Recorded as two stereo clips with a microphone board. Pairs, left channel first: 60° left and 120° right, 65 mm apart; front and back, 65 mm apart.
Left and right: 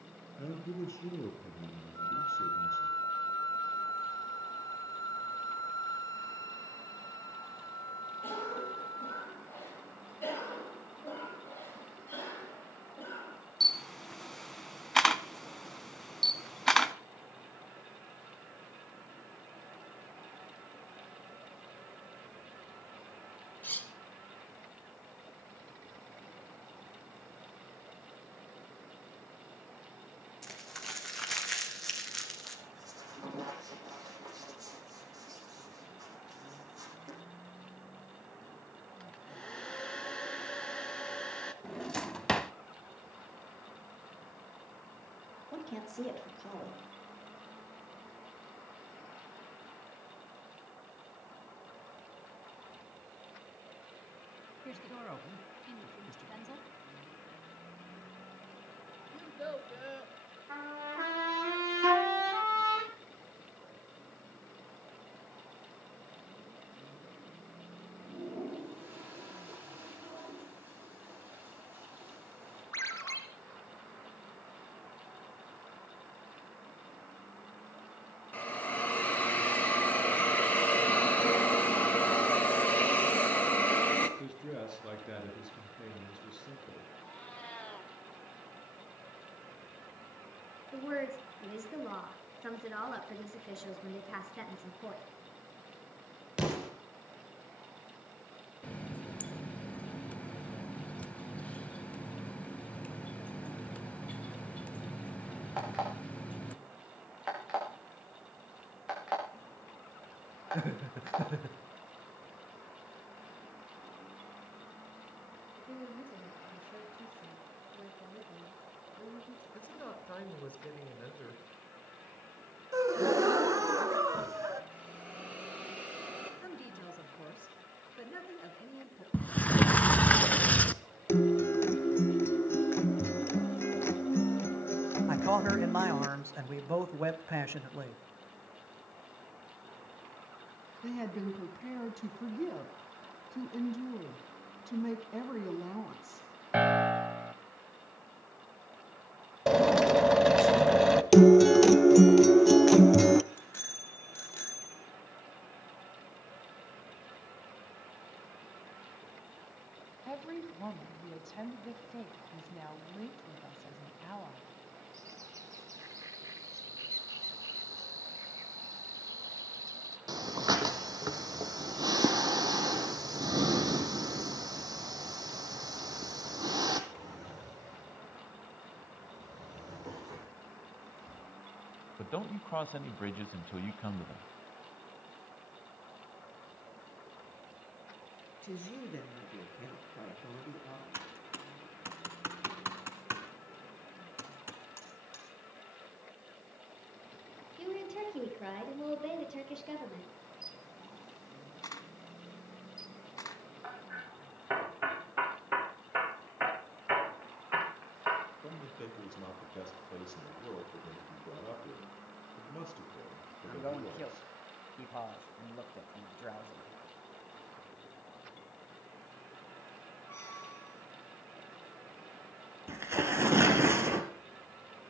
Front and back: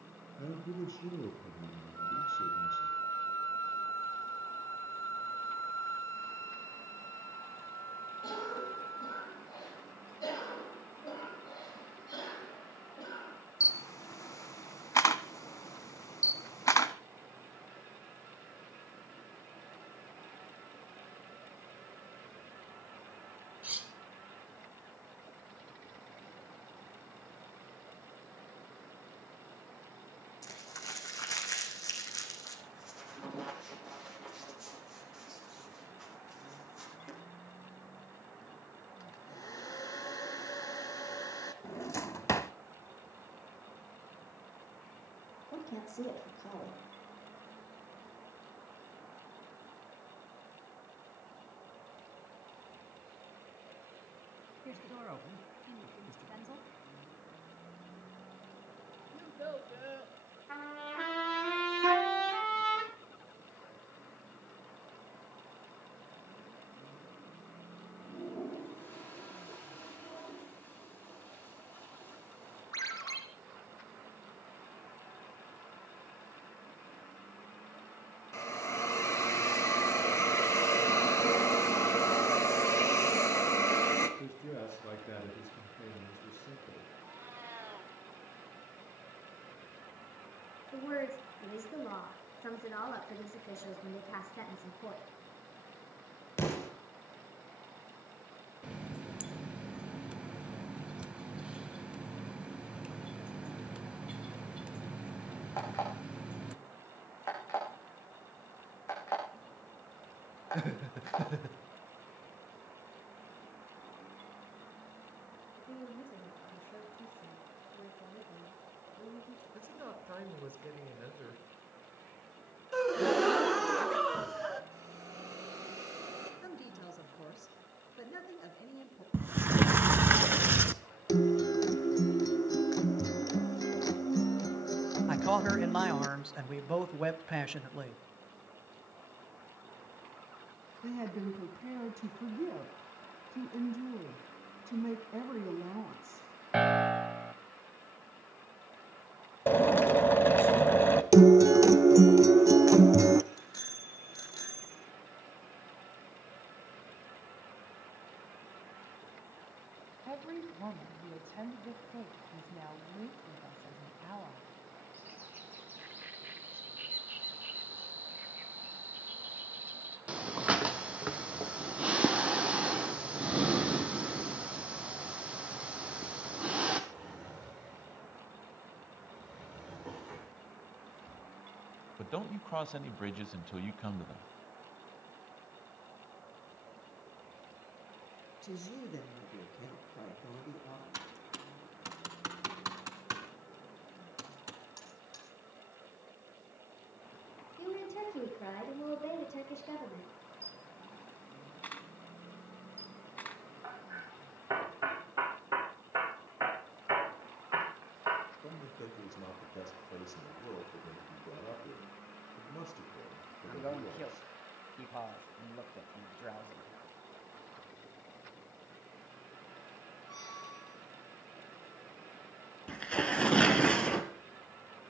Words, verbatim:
还有部分区呢，可能理解东西。填词也挺漂亮。Here's the door open. Mister Denzel? You go, girl. Like that of his companions was simple. The words, "It is the law," sums it all up for these officials when they pass sentence in court. It's about time he was getting another. Some details, of course, but nothing of any importance. I caught her in my arms, and we both wept passionately. They had been prepared to forgive, to endure, to make every allowance. Every woman who attended the fete is now linked with us as an ally. But don't you cross any bridges until you come to them. Tis you then, my dear Count, cried Darby out. You were in Turkey, we cried, and will obey the Turkish government. Some would think it was not the best place in the world for him to be brought up in. It must have been. I'm going to kill you. He paused and looked at me drowsily.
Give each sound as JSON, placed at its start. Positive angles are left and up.
{"t": 0.4, "sound": "a man speaking", "azimuth_deg": 20, "distance_m": 5.0}
{"t": 1.9, "sound": "a flute", "azimuth_deg": 40, "distance_m": 0.6}
{"t": 8.2, "sound": "a cough", "azimuth_deg": 5, "distance_m": 9.5}
{"t": 13.6, "sound": "a camera shutter", "azimuth_deg": -25, "distance_m": 1.1}
{"t": 23.6, "sound": "cutlery clinking", "azimuth_deg": 120, "distance_m": 1.2}
{"t": 30.4, "sound": "crumpling", "azimuth_deg": -25, "distance_m": 3.0}
{"t": 32.7, "sound": "a squeak", "azimuth_deg": -100, "distance_m": 9.0}
{"t": 39.0, "sound": "a hair dryer", "azimuth_deg": -15, "distance_m": 1.3}
{"t": 41.6, "sound": "a drawer", "azimuth_deg": -15, "distance_m": 0.7}
{"t": 45.5, "sound": "a woman speaking", "azimuth_deg": -25, "distance_m": 6.5}
{"t": 54.6, "sound": "a woman speaking", "azimuth_deg": 145, "distance_m": 2.0}
{"t": 59.1, "sound": "a child speaking", "azimuth_deg": 165, "distance_m": 1.3}
{"t": 60.5, "sound": "a trumpet", "azimuth_deg": -80, "distance_m": 10.0}
{"t": 61.8, "sound": "a violin", "azimuth_deg": -150, "distance_m": 2.0}
{"t": 68.0, "sound": "a toilet flushing", "azimuth_deg": -60, "distance_m": 8.5}
{"t": 72.7, "sound": "a ringtone", "azimuth_deg": 15, "distance_m": 3.0}
{"t": 78.3, "sound": "a hiss", "azimuth_deg": 5, "distance_m": 2.5}
{"t": 84.2, "sound": "a man speaking", "azimuth_deg": -45, "distance_m": 4.0}
{"t": 87.0, "sound": "a cat meowing", "azimuth_deg": 130, "distance_m": 2.5}
{"t": 90.7, "sound": "a woman speaking", "azimuth_deg": -35, "distance_m": 3.5}
{"t": 96.4, "sound": "an explosion", "azimuth_deg": -45, "distance_m": 6.5}
{"t": 98.6, "sound": "a running tap", "azimuth_deg": 120, "distance_m": 0.8}
{"t": 105.6, "sound": "an alarm clock", "azimuth_deg": -40, "distance_m": 8.0}
{"t": 110.5, "sound": "laughter", "azimuth_deg": -100, "distance_m": 1.5}
{"t": 115.6, "sound": "a woman speaking", "azimuth_deg": -55, "distance_m": 4.5}
{"t": 119.5, "sound": "a woman speaking", "azimuth_deg": 125, "distance_m": 3.0}
{"t": 122.7, "sound": "a gasp", "azimuth_deg": -90, "distance_m": 1.1}
{"t": 124.7, "sound": "a hiss", "azimuth_deg": 170, "distance_m": 5.0}
{"t": 126.4, "sound": "a woman speaking", "azimuth_deg": 5, "distance_m": 3.5}
{"t": 129.1, "sound": "a sliding door", "azimuth_deg": 125, "distance_m": 0.6}
{"t": 131.1, "sound": "a guitar", "azimuth_deg": 10, "distance_m": 0.6}
{"t": 135.1, "sound": "a man speaking", "azimuth_deg": -105, "distance_m": 1.2}
{"t": 140.8, "sound": "a woman speaking", "azimuth_deg": 150, "distance_m": 1.7}
{"t": 146.5, "sound": "a piano", "azimuth_deg": -130, "distance_m": 1.2}
{"t": 149.5, "sound": "a drill", "azimuth_deg": -40, "distance_m": 1.3}
{"t": 151.1, "sound": "a guitar", "azimuth_deg": 150, "distance_m": 0.9}
{"t": 153.3, "sound": "a bicycle bell", "azimuth_deg": 5, "distance_m": 5.5}
{"t": 160.1, "sound": "a woman speaking", "azimuth_deg": 145, "distance_m": 1.7}
{"t": 164.9, "sound": "a bird", "azimuth_deg": -130, "distance_m": 2.0}
{"t": 170.1, "sound": "breathing", "azimuth_deg": -110, "distance_m": 2.0}
{"t": 176.9, "sound": "a drawer", "azimuth_deg": -105, "distance_m": 8.0}
{"t": 182.0, "sound": "a man speaking", "azimuth_deg": 55, "distance_m": 1.0}
{"t": 188.4, "sound": "a woman speaking", "azimuth_deg": 0, "distance_m": 4.0}
{"t": 190.9, "sound": "typing on a keyboard", "azimuth_deg": -165, "distance_m": 3.0}
{"t": 194.8, "sound": "a buzzer", "azimuth_deg": 10, "distance_m": 7.0}
{"t": 197.6, "sound": "a woman speaking", "azimuth_deg": -40, "distance_m": 6.5}
{"t": 200.4, "sound": "a camera shutter", "azimuth_deg": 60, "distance_m": 2.0}
{"t": 203.6, "sound": "hammering", "azimuth_deg": -170, "distance_m": 8.5}
{"t": 208.4, "sound": "a man speaking", "azimuth_deg": -15, "distance_m": 6.0}
{"t": 213.4, "sound": "a man speaking", "azimuth_deg": 40, "distance_m": 1.1}
{"t": 220.1, "sound": "a squeak", "azimuth_deg": 10, "distance_m": 7.5}
{"t": 222.7, "sound": "tearing paper", "azimuth_deg": -70, "distance_m": 2.5}